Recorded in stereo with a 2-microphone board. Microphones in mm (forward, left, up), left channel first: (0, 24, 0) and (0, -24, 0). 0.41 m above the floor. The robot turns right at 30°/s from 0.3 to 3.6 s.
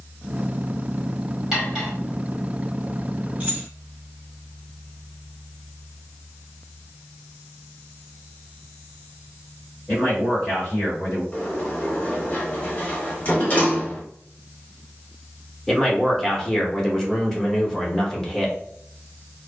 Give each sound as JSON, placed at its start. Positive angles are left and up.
{"t": 1.5, "sound": "cutlery clinking", "side_deg": -15, "distance_m": 1.5}
{"t": 3.4, "sound": "keys jangling", "side_deg": -30, "distance_m": 1.1}
{"t": 9.9, "sound": "a man speaking", "side_deg": 10, "distance_m": 1.7}
{"t": 11.3, "sound": "a sliding door", "side_deg": 30, "distance_m": 0.7}
{"t": 15.7, "sound": "a man speaking", "side_deg": 10, "distance_m": 0.8}